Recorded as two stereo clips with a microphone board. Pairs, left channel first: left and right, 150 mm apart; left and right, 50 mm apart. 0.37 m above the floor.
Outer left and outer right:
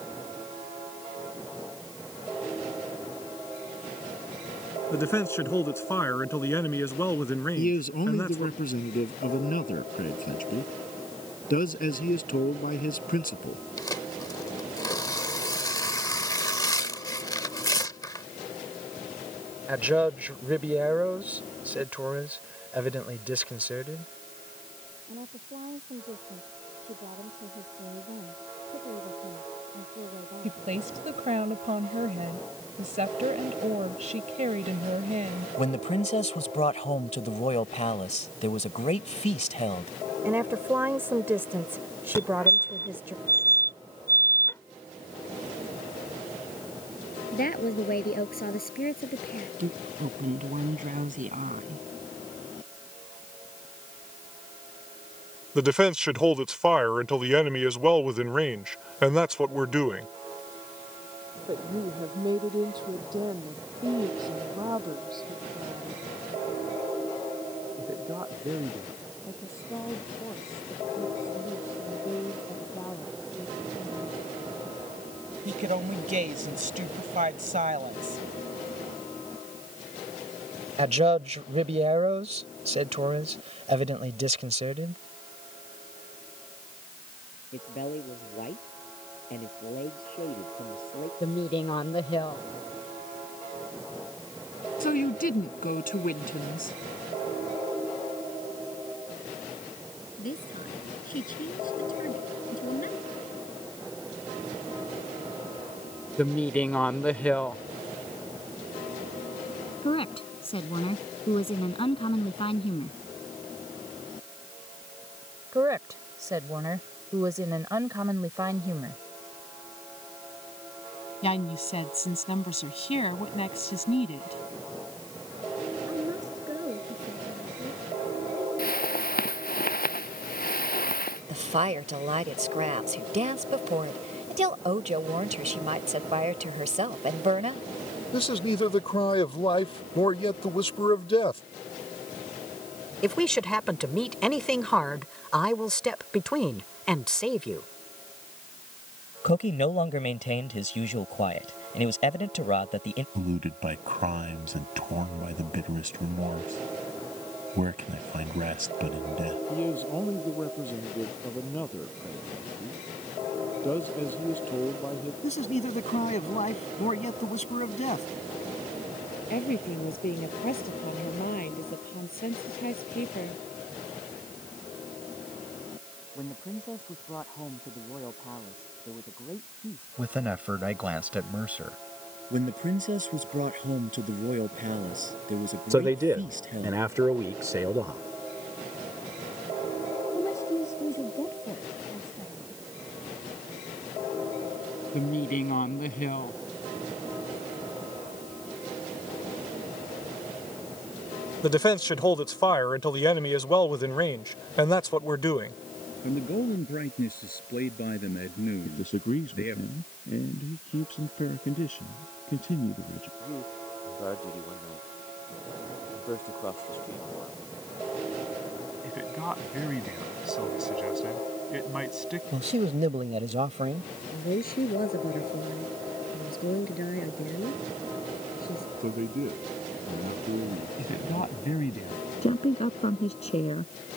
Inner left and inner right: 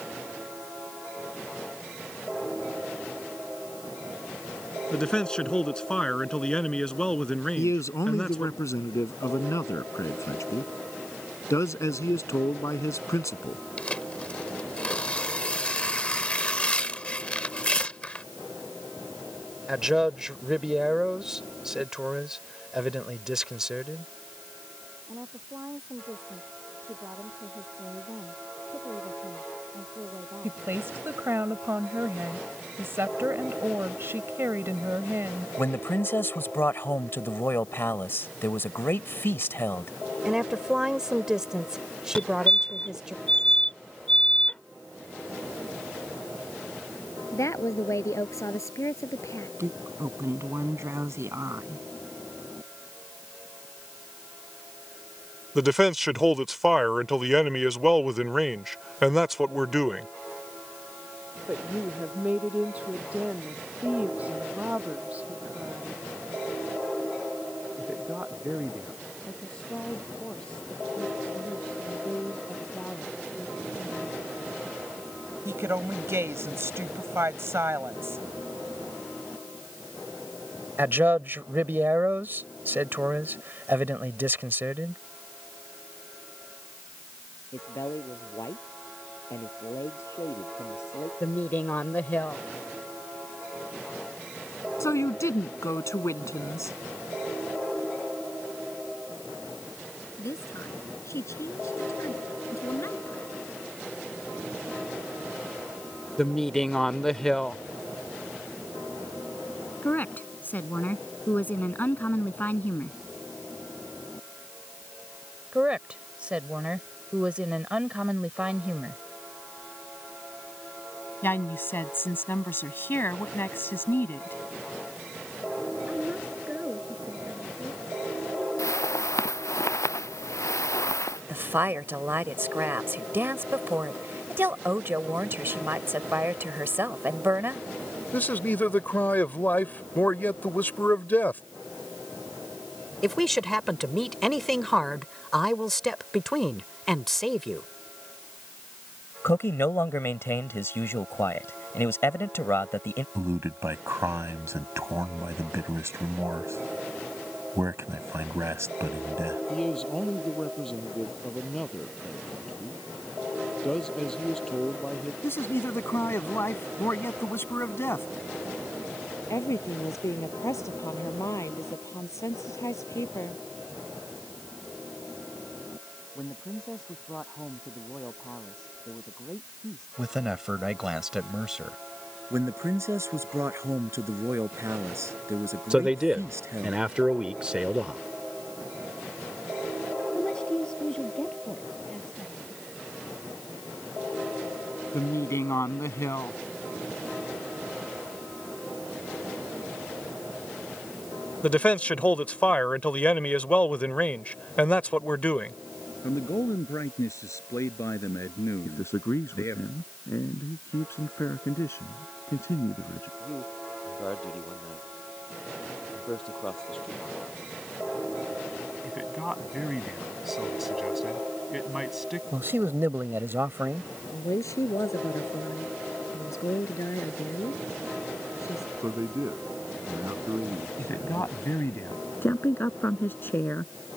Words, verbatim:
The defense should hold its fire until the enemy is well within range. He is only the representative of another credit country, does as he is told by his principal. At Judge Ribeiro's, said Torres, evidently disconcerted. And after flying some distance, he brought him to his very one, took leave of him, and flew away back. He placed the crown upon her head, the scepter and orb she carried in her hand. When the princess was brought home to the royal palace, there was a great feast held. And after flying some distance, she brought him to his journey. That was the way the oak saw the spirits of the past. Duke opened one drowsy eye. The defense should hold its fire until the enemy is well within range, and that's what we're doing. But you have made it into a den of thieves and robbers, he cried. If it got very dark, like a scarred horse that takes leap and wave of valor. He could only gaze in stupefied silence. At Judge Ribeiro's, said Torres, evidently disconcerted. Its belly was white, and its legs shaded from the slope. The meeting on the hill. So you didn't go to Winton's? This time, she changed the tone into a monk. The meeting on the hill. Correct, said Warner, who was in an uncommonly fine humor. Correct, said Warner, who was in an uncommonly fine humor. Yang Yu said, since numbers are here, what next is needed? I must go, he said. The fire delighted Scraps, who danced before it, until Ojo warned her she might set fire to herself and Berna. This is neither the cry of life, nor yet the whisper of death. If we should happen to meet anything hard, I will step between and save you. Koki no longer maintained his usual quiet, and it was evident to Rod that the in- polluted by crimes and torn by the bitterest remorse. Where can I find rest but in death? He is only the representative of another country, does as he is told by his... This is neither the cry of life, nor yet the whisper of death. Everything was being impressed upon her mind as upon sensitized people. When the princess was brought home to the royal palace, there was a great feast. With an effort, I glanced at Mercer. When the princess was brought home to the royal palace, there was a great feast. So they did, and after a week sailed off. How much do you suppose you'll get for it? The meeting on the hill. The defense should hold its fire until the enemy is well within range, and that's what we're doing. When the golden brightness displayed by them at noon, he disagrees with him, and he keeps in fair condition. Continue the vigil. You on guard duty one night, and burst across the street. If it got very damp, Sylvie suggested, it might stick. Well, she was nibbling at his offering. And though she was a butterfly, and was going to die again, so they did. If it got very damp. Jumping up from his chair,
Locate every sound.
4.9 s a man speaking: 15° left (ahead or behind)
7.6 s a man speaking: 75° left (ahead or behind)
13.8 s tearing paper: 25° left (ahead or behind)
19.7 s a man speaking: 10° right (ahead or behind)
25.1 s a woman speaking: 50° right (ahead or behind)
30.4 s a woman speaking: 50° right (ahead or behind)
35.6 s a man speaking: 50° left (ahead or behind)
40.2 s a woman speaking: 15° right (ahead or behind)
42.1 s a fire alarm: 20° left (ahead or behind)
47.3 s a woman speaking: 80° left
49.6 s a woman speaking: 60° right (ahead or behind)
55.5 s a man speaking: 5° right (ahead or behind)
61.5 s a woman speaking: 25° right (ahead or behind)
67.8 s a man speaking: 25° right (ahead or behind)
69.2 s a woman speaking: 20° left (ahead or behind)
75.5 s a woman speaking: 60° right (ahead or behind)
80.8 s a man speaking: 45° right (ahead or behind)
87.5 s a man speaking: 70° left (ahead or behind)
91.2 s a woman speaking: 35° left (ahead or behind)
94.8 s a woman speaking: 75° left (ahead or behind)
100.2 s a woman speaking: 65° left (ahead or behind)
106.2 s a woman speaking: 10° left (ahead or behind)
109.8 s a woman speaking: 40° left (ahead or behind)
115.5 s a woman speaking: 20° right (ahead or behind)
121.2 s a woman speaking: 45° left (ahead or behind)
125.9 s a woman speaking: 25° right (ahead or behind)
128.6 s a whoosh: 75° left (ahead or behind)
131.3 s a woman speaking: 50° right (ahead or behind)
138.1 s a man speaking: 40° left (ahead or behind)
143.0 s a woman speaking: 5° left (ahead or behind)
149.2 s a man speaking: 55° left (ahead or behind)
153.2 s a man speaking: 60° right (ahead or behind)
159.5 s a man speaking: 15° left (ahead or behind)
165.2 s a man speaking: 50° left (ahead or behind)
169.3 s a woman speaking: 80° left
176.2 s a man speaking: 15° left (ahead or behind)
180.0 s a man speaking: 10° right (ahead or behind)
182.3 s a man speaking: 60° right (ahead or behind)
185.7 s a man speaking: 20° right (ahead or behind)
190.2 s a woman speaking: 20° left (ahead or behind)
194.9 s a woman speaking: 65° left (ahead or behind)
201.4 s a man speaking: 30° left (ahead or behind)
206.0 s a man speaking: 80° left
208.7 s a man speaking: 60° left (ahead or behind)
213.2 s a man speaking: 15° left (ahead or behind)
218.8 s a man speaking: 5° right (ahead or behind)
222.3 s a man speaking: 50° right (ahead or behind)
224.1 s a woman speaking: 75° left (ahead or behind)
228.8 s a man speaking: 70° right (ahead or behind)
230.8 s a man speaking: 60° left (ahead or behind)
232.2 s a woman speaking: 45° left (ahead or behind)